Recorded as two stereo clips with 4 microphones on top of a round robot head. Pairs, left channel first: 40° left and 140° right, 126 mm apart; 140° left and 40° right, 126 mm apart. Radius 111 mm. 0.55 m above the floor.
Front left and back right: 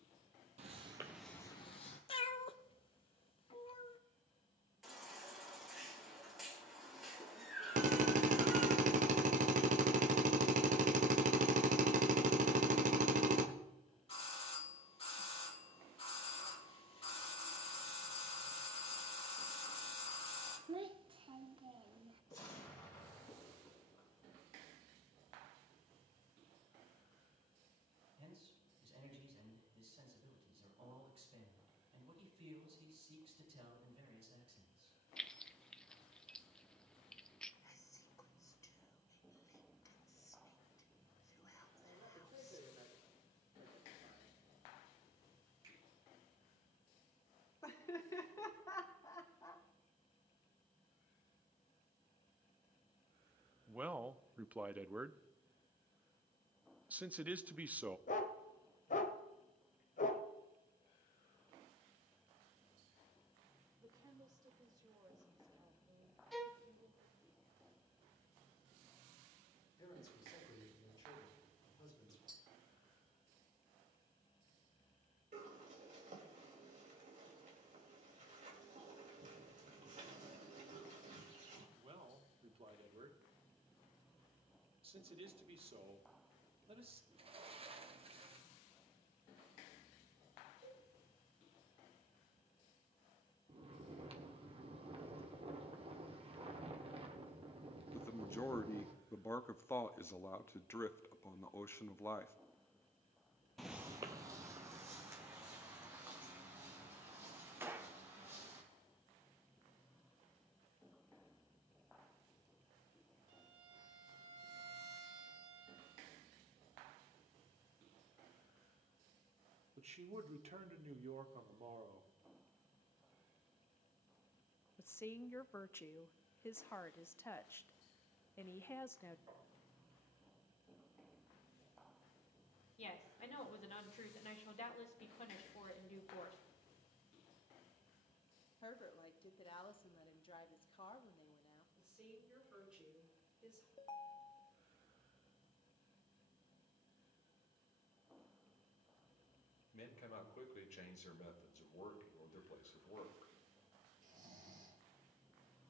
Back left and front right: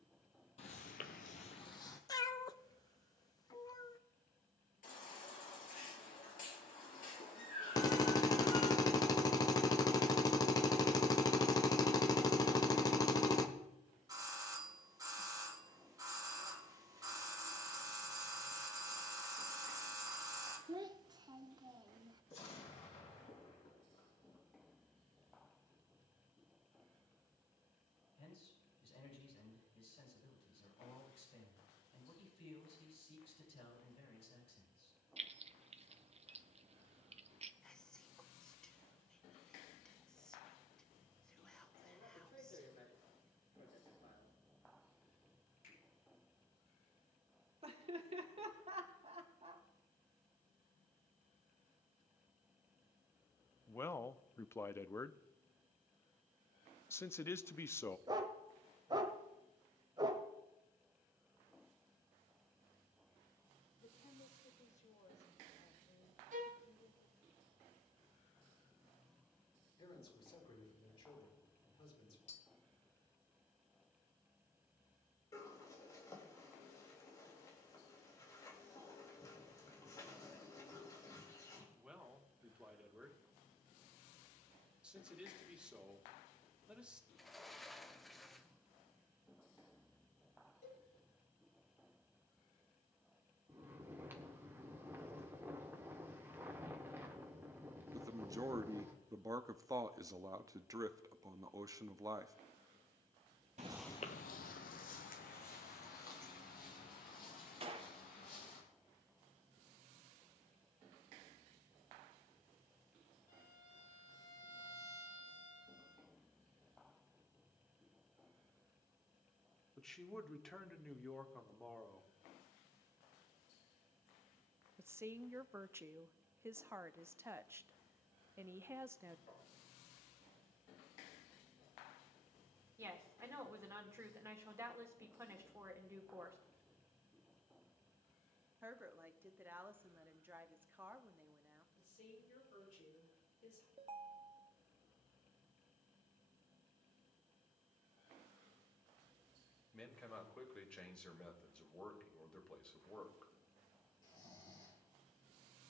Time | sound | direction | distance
0.6 | footsteps | straight behind | 1.3 m
2.1 | a cat meowing | 80° left | 0.6 m
4.8 | a baby crying | 130° left | 4 m
7.8 | a drill | 160° right | 1.1 m
14.1 | a doorbell | 15° left | 2.5 m
20.7 | a child speaking | 95° right | 0.7 m
22.3 | an explosion | 100° left | 4 m
28.2 | a man speaking | straight behind | 7.5 m
35.2 | keys jangling | 45° right | 0.7 m
37.6 | whispering | 60° left | 1.3 m
41.8 | a man speaking | 165° left | 8 m
45.6 | a finger snap | 160° left | 6 m
47.6 | laughter | 20° right | 2 m
53.7 | a man speaking | 165° left | 0.6 m
58.1 | a dog barking | 20° left | 1.1 m
63.8 | a woman speaking | 160° left | 2 m
66.3 | a violin | 50° right | 1.1 m
69.8 | a man speaking | 95° left | 5 m
72.3 | tapping | 165° left | 1.8 m
75.3 | a bird | 160° right | 3.5 m
81.8 | a man speaking | 120° right | 2.0 m
87.1 | a sliding door | 130° right | 1.1 m
90.6 | a cowbell | 165° left | 4.5 m
93.5 | snoring | 110° right | 1.7 m
97.9 | a man speaking | 15° right | 0.7 m
103.6 | footsteps | 50° right | 0.6 m
107.6 | a gunshot | 70° right | 1.1 m
113.3 | a violin | 175° left | 4.5 m
119.8 | a man speaking | 135° right | 1.4 m
124.8 | a woman speaking | 5° right | 0.6 m
129.3 | tapping | 160° left | 5.5 m
132.8 | a woman speaking | 25° left | 1.9 m
138.6 | a woman speaking | 30° left | 1.1 m
141.8 | a woman speaking | 135° left | 7.5 m
143.8 | a ringtone | 10° right | 0.7 m
149.7 | a man speaking | 60° left | 2 m
154.0 | snoring | 160° right | 3.5 m